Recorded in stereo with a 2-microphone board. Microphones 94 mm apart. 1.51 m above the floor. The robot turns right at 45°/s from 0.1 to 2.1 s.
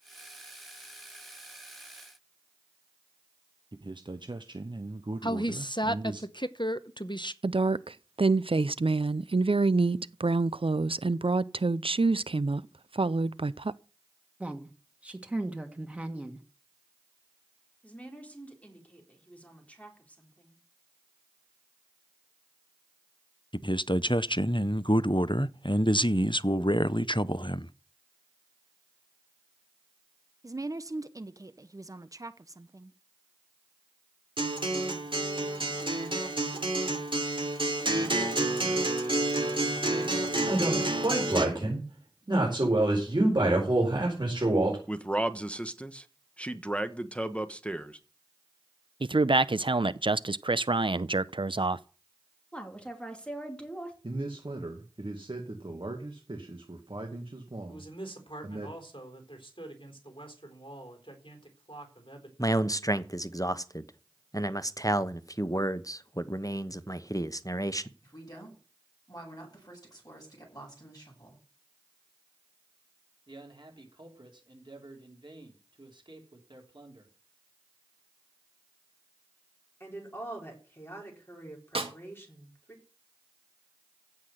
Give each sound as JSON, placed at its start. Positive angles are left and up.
{"t": 3.7, "sound": "a man speaking", "side_deg": -55, "distance_m": 0.9}
{"t": 5.2, "sound": "a woman speaking", "side_deg": 55, "distance_m": 0.8}
{"t": 7.4, "sound": "a woman speaking", "side_deg": -70, "distance_m": 0.5}
{"t": 14.4, "sound": "a woman speaking", "side_deg": -10, "distance_m": 1.5}
{"t": 17.8, "sound": "a woman speaking", "side_deg": 15, "distance_m": 4.0}
{"t": 23.5, "sound": "a man speaking", "side_deg": 55, "distance_m": 0.6}
{"t": 30.4, "sound": "a woman speaking", "side_deg": -40, "distance_m": 0.7}
{"t": 34.4, "sound": "a guitar", "side_deg": -65, "distance_m": 3.0}
{"t": 40.5, "sound": "a man speaking", "side_deg": -50, "distance_m": 4.5}
{"t": 44.9, "sound": "a man speaking", "side_deg": 10, "distance_m": 1.3}
{"t": 49.0, "sound": "a man speaking", "side_deg": -60, "distance_m": 0.6}
{"t": 52.5, "sound": "a woman speaking", "side_deg": 10, "distance_m": 3.0}
{"t": 54.0, "sound": "a man speaking", "side_deg": -60, "distance_m": 2.0}
{"t": 57.7, "sound": "a man speaking", "side_deg": 65, "distance_m": 4.0}
{"t": 62.4, "sound": "a man speaking", "side_deg": 40, "distance_m": 0.9}
{"t": 68.0, "sound": "a woman speaking", "side_deg": 40, "distance_m": 8.0}
{"t": 73.3, "sound": "a man speaking", "side_deg": -55, "distance_m": 4.0}
{"t": 79.8, "sound": "a woman speaking", "side_deg": 25, "distance_m": 5.5}
{"t": 81.8, "sound": "a snare drum", "side_deg": -80, "distance_m": 2.0}